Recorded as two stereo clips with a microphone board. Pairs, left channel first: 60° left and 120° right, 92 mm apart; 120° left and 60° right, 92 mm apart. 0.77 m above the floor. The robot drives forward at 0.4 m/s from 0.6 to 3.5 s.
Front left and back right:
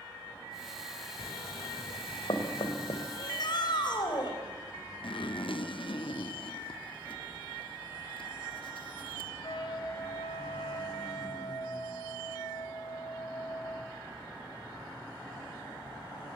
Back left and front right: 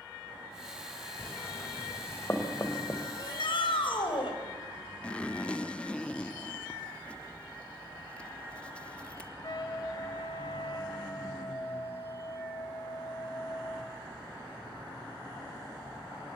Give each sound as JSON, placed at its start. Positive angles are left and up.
{"t": 1.2, "sound": "knocking", "azimuth_deg": 50, "distance_m": 3.0}
{"t": 3.2, "sound": "a shout", "azimuth_deg": 95, "distance_m": 4.0}
{"t": 5.0, "sound": "a zipper", "azimuth_deg": 40, "distance_m": 0.8}
{"t": 9.4, "sound": "a trumpet", "azimuth_deg": 85, "distance_m": 2.0}